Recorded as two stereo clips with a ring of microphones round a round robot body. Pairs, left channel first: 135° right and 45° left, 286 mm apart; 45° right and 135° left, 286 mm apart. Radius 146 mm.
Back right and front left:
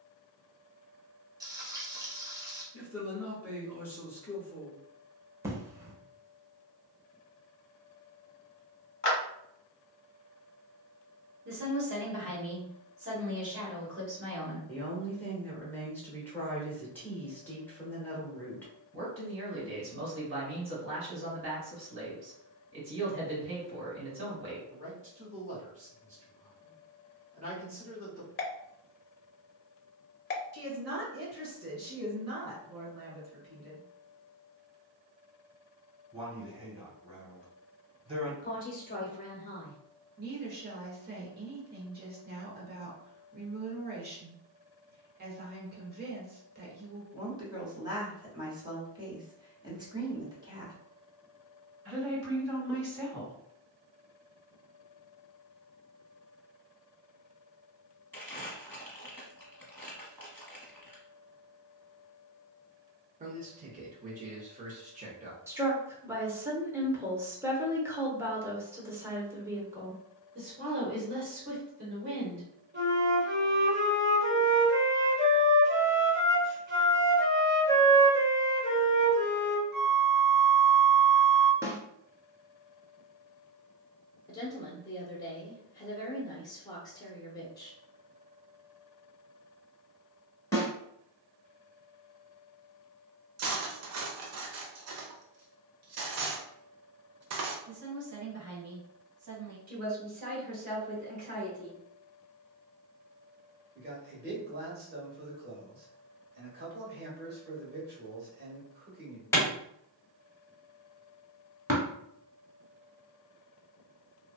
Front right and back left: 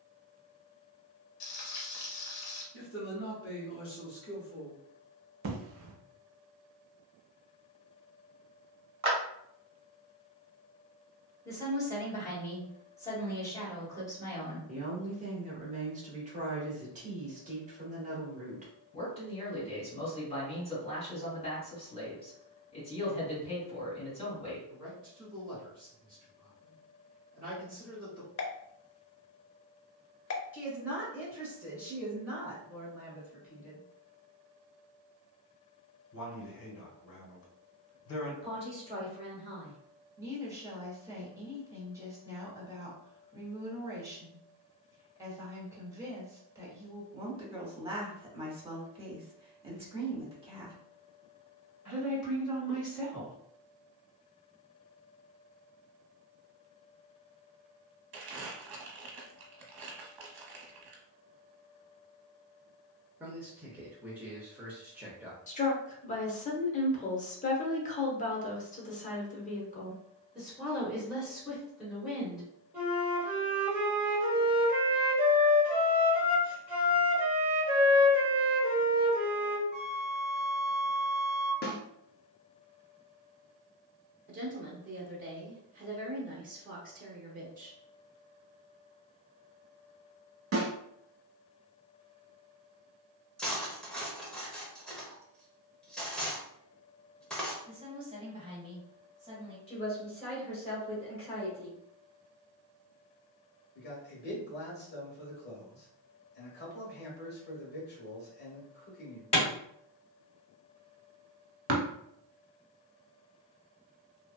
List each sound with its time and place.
1.4 s frying: 35° right, 1.0 m
2.7 s a man speaking: 35° right, 1.6 m
5.4 s an explosion: 120° left, 0.5 m
9.0 s a clap: 165° right, 1.2 m
11.4 s a woman speaking: 30° left, 1.7 m
14.7 s a woman speaking: 150° left, 1.2 m
18.9 s a man speaking: 20° left, 2.0 m
24.7 s a man speaking: 80° left, 1.5 m
28.4 s a pop: 80° right, 0.5 m
30.5 s a woman speaking: 50° left, 1.8 m
36.1 s a man speaking: 25° right, 1.6 m
38.4 s a woman speaking: 170° right, 1.1 m
40.2 s a woman speaking: 65° left, 1.1 m
47.1 s a woman speaking: 95° left, 1.1 m
51.9 s a woman speaking: 50° left, 1.9 m
58.1 s crumpling: 140° left, 1.0 m
63.2 s a man speaking: 55° left, 0.8 m
65.5 s a woman speaking: 25° right, 0.8 m
70.3 s a woman speaking: 50° left, 1.5 m
72.7 s a flute: 55° left, 1.7 m
79.7 s a flute: 85° left, 1.0 m
81.6 s a snare drum: 30° right, 0.6 m
84.3 s a woman speaking: 160° left, 0.9 m
90.5 s a snare drum: 150° left, 1.2 m
93.4 s cutlery clinking: 40° left, 0.7 m
97.7 s a woman speaking: 65° left, 1.5 m
99.7 s a woman speaking: 10° left, 1.6 m
103.8 s a man speaking: straight ahead, 1.3 m
109.3 s a clap: 70° right, 1.1 m
111.7 s tapping: 125° left, 1.1 m